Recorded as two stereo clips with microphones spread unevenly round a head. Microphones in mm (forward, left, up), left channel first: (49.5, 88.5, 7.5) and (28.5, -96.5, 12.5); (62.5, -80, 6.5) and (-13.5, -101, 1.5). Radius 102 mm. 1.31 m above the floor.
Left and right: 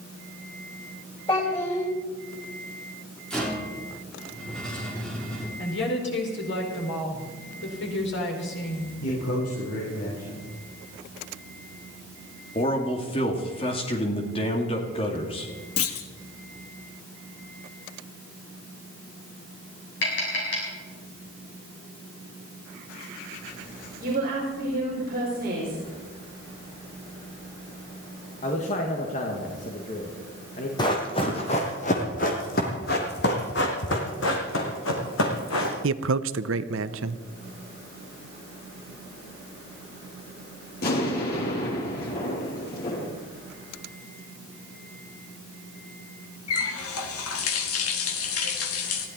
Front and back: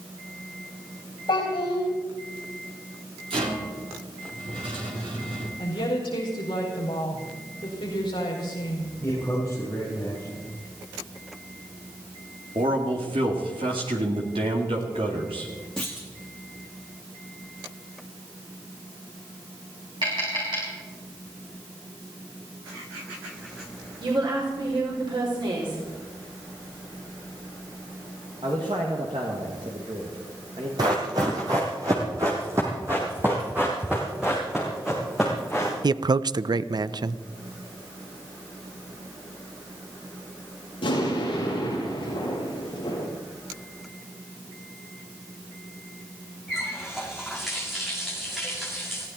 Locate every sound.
1.3 s a child speaking: 25° left, 4 m
3.3 s a rattle: 170° left, 3.5 m
5.6 s a woman speaking: 60° left, 5 m
9.0 s a man speaking: 95° left, 6 m
12.6 s a man speaking: 150° left, 2 m
15.8 s a clunk: 100° left, 1.3 m
20.0 s tapping: 125° left, 6 m
24.0 s a woman speaking: 150° right, 4 m
28.4 s a man speaking: 140° left, 1.9 m
30.8 s running footsteps: 150° left, 2 m; by 35.7 s 100° left, 3.5 m
35.8 s a man speaking: 130° right, 0.7 m
40.8 s an explosion: 50° left, 7.5 m
46.5 s a running tap: 105° left, 1.6 m